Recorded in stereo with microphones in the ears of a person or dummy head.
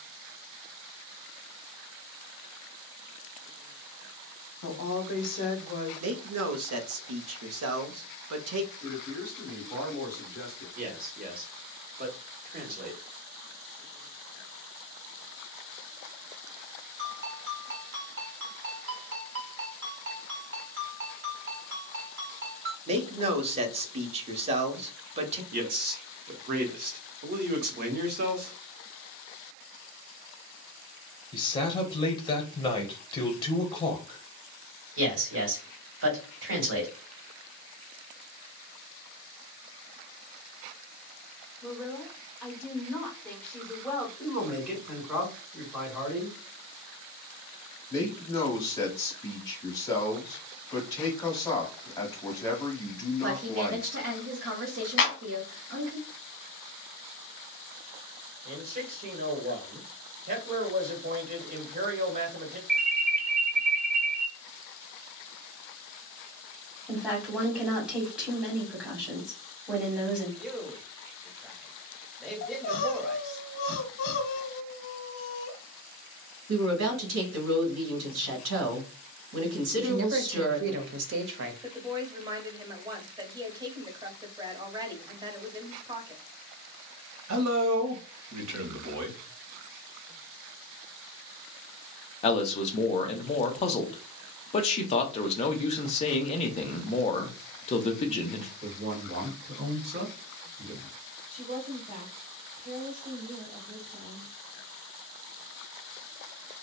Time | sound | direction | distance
4.6 | a woman speaking | 75° left (ahead or behind) | 0.8 m
6.0 | a man speaking | 80° right | 0.7 m
8.8 | a man speaking | 10° left (ahead or behind) | 1.4 m
10.8 | a man speaking | 45° right (ahead or behind) | 0.9 m
17.0 | a ringtone | 60° right (ahead or behind) | 1.6 m
22.9 | a man speaking | 25° right (ahead or behind) | 0.7 m
25.5 | a man speaking | 55° right (ahead or behind) | 0.8 m
31.3 | a man speaking | 25° left (ahead or behind) | 0.5 m
35.0 | a man speaking | 75° right (ahead or behind) | 1.4 m
41.6 | a woman speaking | 5° left (ahead or behind) | 1.3 m
44.2 | a man speaking | 5° right (ahead or behind) | 1.6 m
47.9 | a man speaking | 15° left (ahead or behind) | 1.1 m
53.2 | a woman speaking | 60° right (ahead or behind) | 0.8 m
55.0 | a clap | 65° left (ahead or behind) | 0.8 m
58.5 | a man speaking | 50° right (ahead or behind) | 1.0 m
62.7 | an alarm | 5° right (ahead or behind) | 0.6 m
66.9 | a woman speaking | 10° right (ahead or behind) | 1.3 m
70.4 | a man speaking | 5° right (ahead or behind) | 0.8 m
72.4 | crying | 70° left (ahead or behind) | 0.6 m
76.5 | a woman speaking | 85° right | 1.4 m
79.8 | a man speaking | 65° right (ahead or behind) | 0.6 m
81.6 | a woman speaking | 20° right (ahead or behind) | 0.7 m
87.3 | a man speaking | 80° right | 0.8 m
92.2 | a man speaking | 25° left (ahead or behind) | 0.5 m
98.6 | a man speaking | 45° right (ahead or behind) | 1.0 m
101.3 | a woman speaking | 40° right (ahead or behind) | 0.9 m